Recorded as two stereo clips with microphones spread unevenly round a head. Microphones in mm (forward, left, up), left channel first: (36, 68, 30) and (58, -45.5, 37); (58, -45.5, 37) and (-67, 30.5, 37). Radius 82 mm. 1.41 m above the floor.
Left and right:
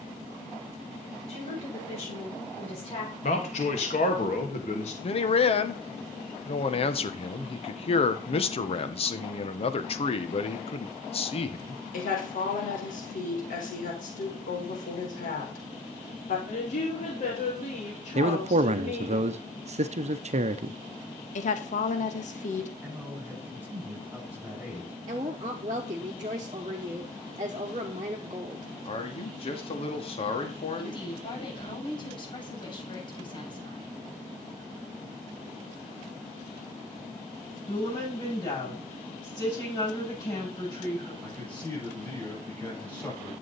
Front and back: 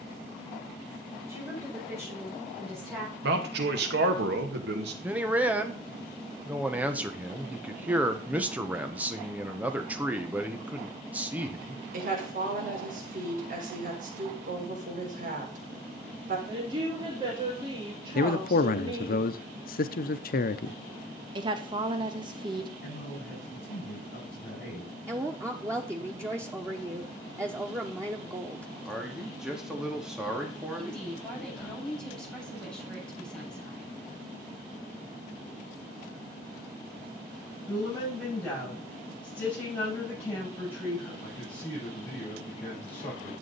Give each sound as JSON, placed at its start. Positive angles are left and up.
{"t": 1.3, "sound": "a woman speaking", "azimuth_deg": 70, "distance_m": 5.5}
{"t": 3.2, "sound": "a man speaking", "azimuth_deg": 140, "distance_m": 2.5}
{"t": 5.0, "sound": "a man speaking", "azimuth_deg": 70, "distance_m": 1.3}
{"t": 11.9, "sound": "a woman speaking", "azimuth_deg": 110, "distance_m": 4.5}
{"t": 16.5, "sound": "a woman speaking", "azimuth_deg": 85, "distance_m": 5.5}
{"t": 18.1, "sound": "a man speaking", "azimuth_deg": -55, "distance_m": 0.8}
{"t": 21.4, "sound": "a woman speaking", "azimuth_deg": 85, "distance_m": 1.6}
{"t": 22.8, "sound": "a man speaking", "azimuth_deg": 0, "distance_m": 6.5}
{"t": 25.1, "sound": "a woman speaking", "azimuth_deg": -140, "distance_m": 1.2}
{"t": 28.9, "sound": "a man speaking", "azimuth_deg": 65, "distance_m": 2.0}
{"t": 30.8, "sound": "a woman speaking", "azimuth_deg": 55, "distance_m": 7.5}
{"t": 37.7, "sound": "a woman speaking", "azimuth_deg": 45, "distance_m": 8.5}
{"t": 41.2, "sound": "a man speaking", "azimuth_deg": 25, "distance_m": 9.0}